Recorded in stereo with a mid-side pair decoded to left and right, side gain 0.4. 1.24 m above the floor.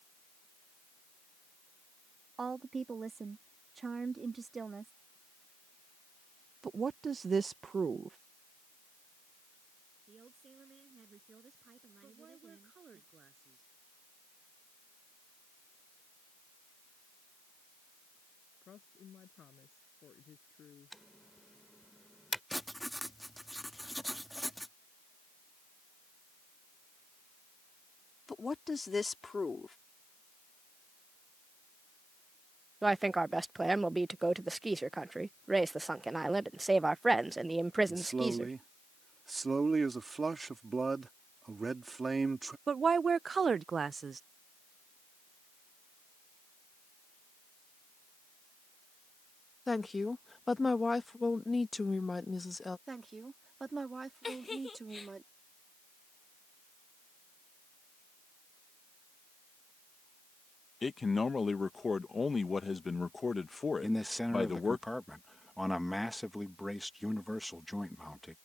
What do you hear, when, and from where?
2.4 s a woman speaking: 40° right
6.6 s a woman speaking: 45° right
10.1 s a woman speaking: 45° right
12.0 s a woman speaking: 50° right
18.6 s a woman speaking: 60° left
20.9 s typing on a keyboard: 5° right
22.5 s writing: 5° left
28.3 s a woman speaking: 30° left
32.8 s a woman speaking: 20° right
37.9 s a man speaking: 35° right
42.7 s a woman speaking: 45° right
49.7 s a woman speaking: 25° left
52.9 s a woman speaking: 30° right
54.2 s a giggle: 30° left
60.8 s a man speaking: 30° left
63.8 s a man speaking: 5° left